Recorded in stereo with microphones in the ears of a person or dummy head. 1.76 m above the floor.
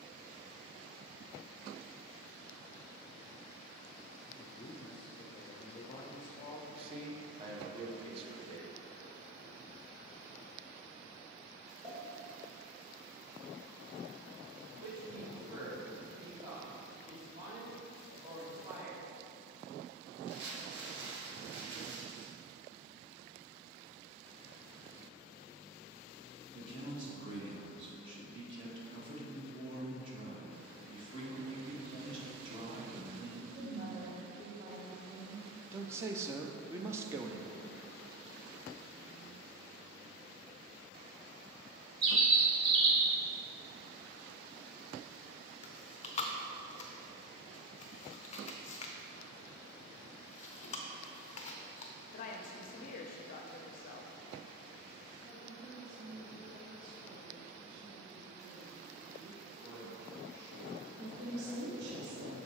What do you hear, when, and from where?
4.3 s a man speaking: 35° left (ahead or behind), 0.7 m
6.7 s a man speaking: 35° right (ahead or behind), 1.2 m
11.8 s a pop: centre (ahead or behind), 2.5 m
14.8 s a man speaking: 20° right (ahead or behind), 2 m
20.2 s crumpling: 70° right (ahead or behind), 1.8 m
26.5 s a man speaking: 35° right (ahead or behind), 1.9 m
33.5 s a woman speaking: 15° right (ahead or behind), 1.8 m
35.7 s a man speaking: 20° right (ahead or behind), 0.5 m
42.0 s a bird: 30° right (ahead or behind), 2.5 m
45.6 s chewing: 45° left (ahead or behind), 0.6 m
52.1 s a woman speaking: 55° left (ahead or behind), 0.6 m
55.2 s a woman speaking: 65° right (ahead or behind), 1.9 m
59.4 s a man speaking: 20° right (ahead or behind), 2.5 m
61.0 s a woman speaking: 70° right (ahead or behind), 1.0 m